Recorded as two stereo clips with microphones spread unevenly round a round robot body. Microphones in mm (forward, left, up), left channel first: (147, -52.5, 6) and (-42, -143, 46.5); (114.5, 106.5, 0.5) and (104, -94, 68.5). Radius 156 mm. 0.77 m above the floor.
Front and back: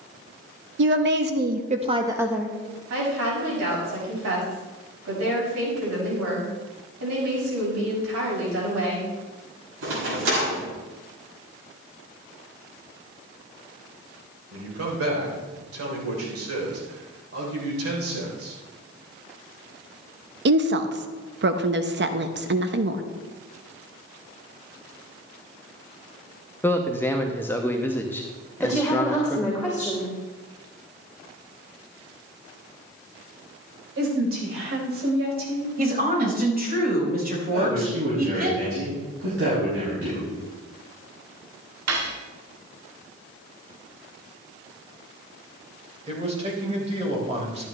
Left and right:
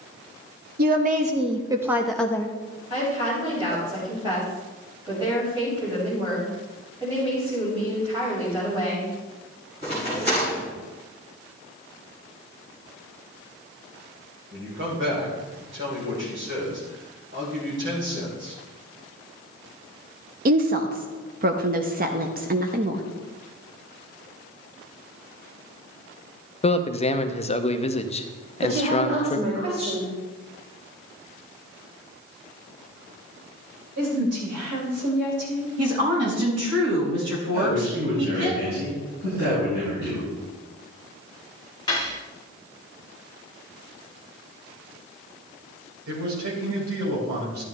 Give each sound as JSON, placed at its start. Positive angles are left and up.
{"t": 0.8, "sound": "a woman speaking", "azimuth_deg": -145, "distance_m": 1.0}
{"t": 2.9, "sound": "a woman speaking", "azimuth_deg": -170, "distance_m": 5.0}
{"t": 9.8, "sound": "a crack", "azimuth_deg": -165, "distance_m": 5.5}
{"t": 14.5, "sound": "a man speaking", "azimuth_deg": -150, "distance_m": 3.5}
{"t": 20.4, "sound": "a woman speaking", "azimuth_deg": -145, "distance_m": 0.7}
{"t": 26.6, "sound": "a man speaking", "azimuth_deg": 95, "distance_m": 0.7}
{"t": 28.6, "sound": "a woman speaking", "azimuth_deg": -60, "distance_m": 3.0}
{"t": 34.0, "sound": "a woman speaking", "azimuth_deg": -130, "distance_m": 4.0}
{"t": 35.8, "sound": "a woman speaking", "azimuth_deg": -105, "distance_m": 4.5}
{"t": 37.5, "sound": "a man speaking", "azimuth_deg": -135, "distance_m": 5.0}
{"t": 41.9, "sound": "cutlery clinking", "azimuth_deg": 165, "distance_m": 0.8}
{"t": 46.1, "sound": "a man speaking", "azimuth_deg": -90, "distance_m": 3.5}